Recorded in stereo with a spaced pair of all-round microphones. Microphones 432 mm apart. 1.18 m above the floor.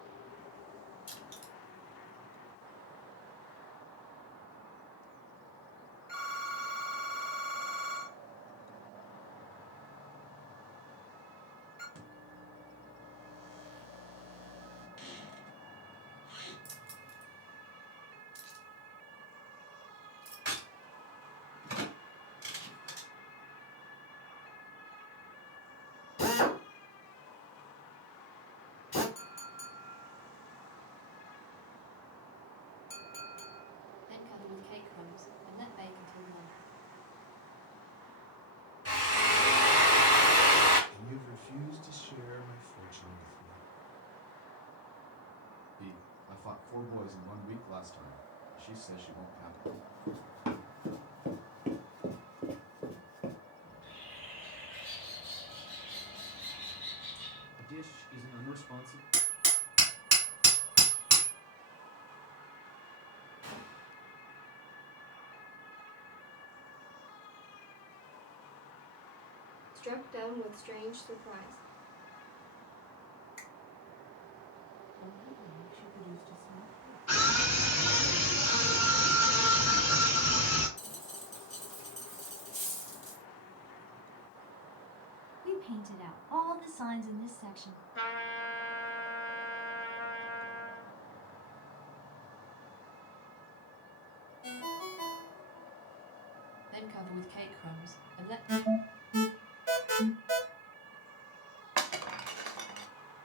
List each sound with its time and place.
1.1 s crushing: 55° left (ahead or behind), 1.3 m
6.1 s a phone ringing: 10° right (ahead or behind), 1.9 m
11.9 s a microwave: 70° right (ahead or behind), 1.7 m
15.0 s a squeak: centre (ahead or behind), 1.8 m
16.6 s keys jangling: 85° right, 0.8 m
20.4 s a crack: 25° right (ahead or behind), 2 m
26.2 s a drill: 55° left (ahead or behind), 1.3 m
29.1 s a clink: 55° left (ahead or behind), 1.4 m
34.1 s a woman speaking: 55° right (ahead or behind), 0.7 m
38.9 s a drill: 35° right (ahead or behind), 1.9 m
40.9 s a man speaking: 45° right (ahead or behind), 1.8 m
45.8 s a man speaking: 65° right (ahead or behind), 0.9 m
49.6 s running footsteps: 50° right (ahead or behind), 1.8 m; by 53.4 s 25° left (ahead or behind), 1.2 m
53.6 s a bird: 60° right (ahead or behind), 1.6 m
57.6 s a man speaking: 10° right (ahead or behind), 1.8 m
59.1 s hammering: 25° right (ahead or behind), 2 m
63.4 s a gunshot: 30° right (ahead or behind), 2 m
69.8 s a woman speaking: 20° right (ahead or behind), 1.8 m
73.4 s a finger snap: 15° right (ahead or behind), 1.8 m
75.0 s a woman speaking: 20° right (ahead or behind), 2 m
77.1 s a scream: 40° left (ahead or behind), 1.1 m
80.8 s a dropped coin: 15° left (ahead or behind), 1.2 m
85.4 s a woman speaking: 65° right (ahead or behind), 0.7 m
88.0 s a trumpet: 30° left (ahead or behind), 1.4 m
94.4 s a ringtone: 50° left (ahead or behind), 0.6 m
96.7 s a woman speaking: 50° right (ahead or behind), 0.7 m
98.5 s an alarm: 75° right (ahead or behind), 1.7 m
101.8 s breaking glass: 60° right (ahead or behind), 0.6 m